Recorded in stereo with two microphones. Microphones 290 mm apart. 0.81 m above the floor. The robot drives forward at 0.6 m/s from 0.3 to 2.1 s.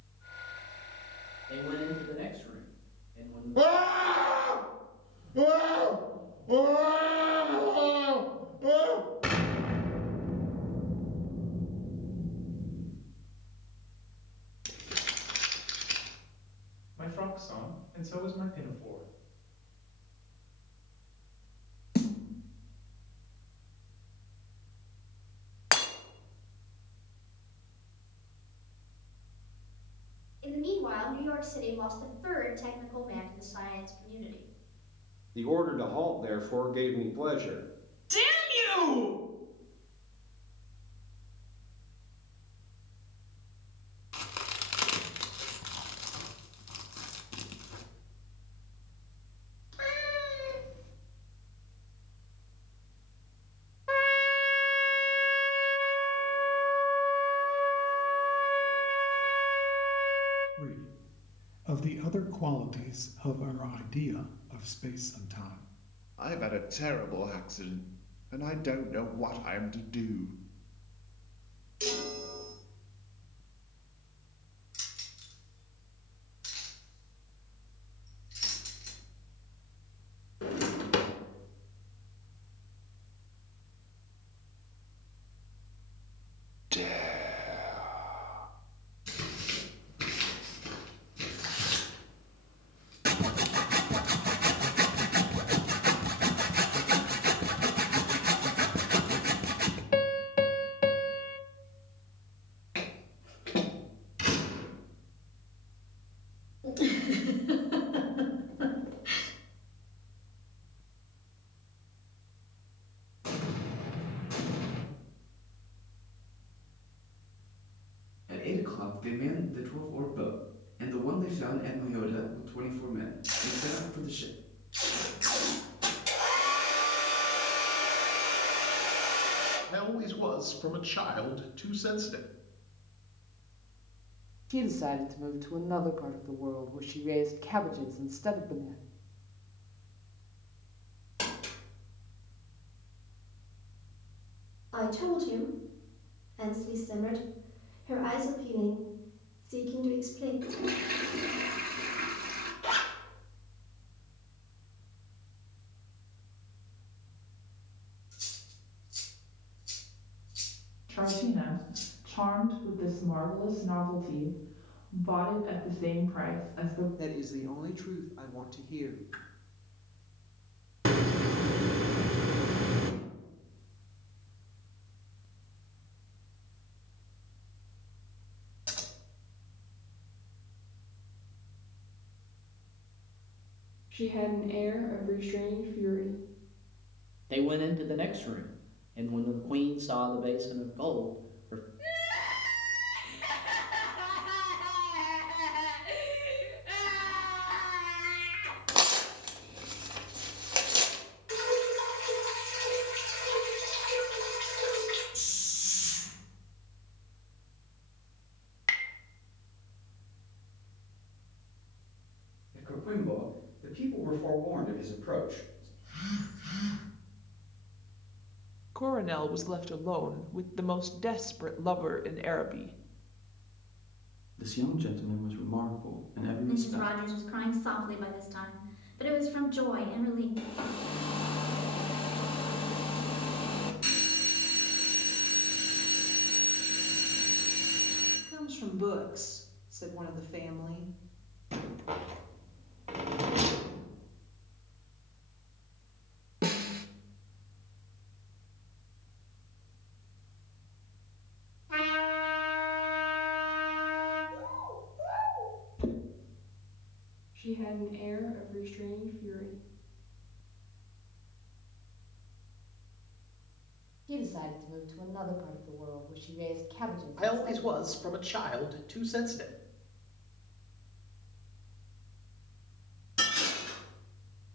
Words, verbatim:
They went into the next room. And when the My frock's on, and so is my pinafore. In the meanwhile, New York City lost a third technical man to the science community. The order to halt, therefore, gave me pleasure. Damn you! Of the other qualities of our idea of space and time. I've had a terrible accident, and I don't know what I am to do. At eight o'clock, they manned the twelve-oared boat, and the one they found at Mayotta with twenty-four men, and set out for the ship. I always was, from a child, too sensitive. She decided to move to another part of the world where she raised cabbages instead of bananas. I told you, Ansley stammered. Her eyes appealing, seeking to explain. Georgina, charmed with this marvelous novelty, bought it at the same price as the... That is the only truth I want to hear. She had an air of restrained fury. They went into the next room, and when the queen saw the basin of gold, her... At Coquimbo, the people were forewarned of his approach. Coronel was left alone with the most desperate lover in Araby. This young gentleman was remarkable in every respect. Missus Rogers was crying softly by this time, but it was from joy and relief. Comes from books, said one of the family. She had an air of restrained fury. She decided to move to another part of the world where she raised cabbages. I always was, from a child, too sensitive.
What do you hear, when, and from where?
1.5 s a man speaking: 35° left (ahead or behind), 4 m
3.6 s a scream: 45° right (ahead or behind), 1.2 m
9.2 s an explosion: 5° left (ahead or behind), 1.6 m
14.7 s crumpling: 40° right (ahead or behind), 0.9 m
17.0 s a man speaking: 40° left (ahead or behind), 4 m
21.9 s a snare drum: 35° left (ahead or behind), 1.1 m
25.7 s breaking glass: 45° left (ahead or behind), 0.9 m
30.4 s a woman speaking: 80° left, 3.5 m
35.4 s a man speaking: 15° right (ahead or behind), 1.1 m
38.1 s a shout: 50° right (ahead or behind), 1.2 m
44.1 s a crack: 70° left (ahead or behind), 0.7 m
49.7 s a cat meowing: 75° left (ahead or behind), 2 m
53.9 s a trumpet: 5° left (ahead or behind), 0.8 m
60.6 s a man speaking: 25° left (ahead or behind), 0.7 m
66.2 s a man speaking: 30° left (ahead or behind), 0.7 m
71.8 s a chime: 30° right (ahead or behind), 1.2 m
74.7 s keys jangling: 55° left (ahead or behind), 2 m
80.4 s a drawer: 55° left (ahead or behind), 0.7 m
86.7 s whispering: 25° right (ahead or behind), 0.6 m
89.1 s tearing paper: 70° left (ahead or behind), 3.5 m
93.0 s sawing: 35° right (ahead or behind), 0.5 m
99.9 s a piano: 30° left (ahead or behind), 0.5 m
102.8 s footsteps: 45° left (ahead or behind), 4 m
104.2 s a door slam: 25° right (ahead or behind), 2.5 m
106.6 s a giggle: 60° left (ahead or behind), 1.7 m
113.2 s an explosion: 70° left (ahead or behind), 1.5 m
118.3 s a man speaking: 75° left (ahead or behind), 3.5 m
123.2 s tape being pulled: 15° right (ahead or behind), 1.2 m
126.1 s a hair dryer: 85° left, 4 m
129.7 s a man speaking: 60° left (ahead or behind), 1.2 m
134.5 s a woman speaking: 10° right (ahead or behind), 0.9 m
141.2 s crumpling: 20° left (ahead or behind), 3 m
144.7 s a woman speaking: 20° left (ahead or behind), 3 m
150.4 s a toilet flushing: 30° right (ahead or behind), 0.9 m
152.6 s a zipper: 20° left (ahead or behind), 1.4 m
158.1 s a dropped coin: 55° left (ahead or behind), 4 m
160.9 s a woman speaking: 65° left (ahead or behind), 1.6 m
167.0 s a woman speaking: 15° left (ahead or behind), 1.0 m
169.1 s a whoosh: 65° left (ahead or behind), 1.2 m
170.8 s a hiss: 45° right (ahead or behind), 0.7 m
178.7 s scissors: 5° right (ahead or behind), 1.3 m
183.9 s a woman speaking: 40° left (ahead or behind), 1.7 m
187.3 s a man speaking: 25° right (ahead or behind), 0.8 m
191.8 s crying: 25° left (ahead or behind), 1.6 m
198.7 s tearing paper: 15° right (ahead or behind), 0.7 m
201.3 s dripping: 40° left (ahead or behind), 2 m
205.1 s a hiss: 20° left (ahead or behind), 3 m
208.7 s tapping: 10° left (ahead or behind), 1.2 m
212.5 s a man speaking: 60° left (ahead or behind), 3 m
215.8 s a phone buzzing: 40° left (ahead or behind), 4 m
218.8 s a woman speaking: centre (ahead or behind), 0.6 m
224.4 s a man speaking: 50° left (ahead or behind), 1.4 m
226.4 s a woman speaking: 55° left (ahead or behind), 2.5 m
230.4 s a hair dryer: 20° left (ahead or behind), 0.8 m
233.8 s a bell: 60° left (ahead or behind), 3.5 m
238.3 s a woman speaking: 20° right (ahead or behind), 1.7 m
241.5 s a rattle: 20° right (ahead or behind), 0.6 m
246.4 s a snare drum: 35° right (ahead or behind), 0.6 m
251.7 s a trumpet: 80° left, 4.5 m
254.3 s a bird: 30° left (ahead or behind), 3.5 m
255.8 s knocking: 20° left (ahead or behind), 0.7 m
257.4 s a woman speaking: 70° left (ahead or behind), 3.5 m
264.1 s a woman speaking: 15° right (ahead or behind), 1.4 m
267.2 s a man speaking: centre (ahead or behind), 1.6 m
273.2 s dishes clattering: 60° left (ahead or behind), 3 m